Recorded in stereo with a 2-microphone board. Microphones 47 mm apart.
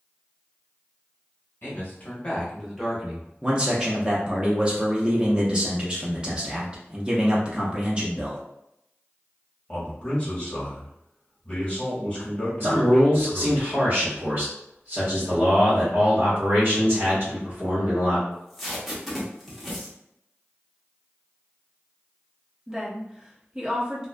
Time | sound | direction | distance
1.6 | a man speaking | 50° left (ahead or behind) | 1.1 m
3.4 | a man speaking | 20° right (ahead or behind) | 0.5 m
9.7 | a man speaking | 30° left (ahead or behind) | 1.2 m
12.6 | a man speaking | 40° right (ahead or behind) | 1.2 m
18.3 | tape being pulled | centre (ahead or behind) | 0.8 m
22.7 | a woman speaking | 15° right (ahead or behind) | 0.8 m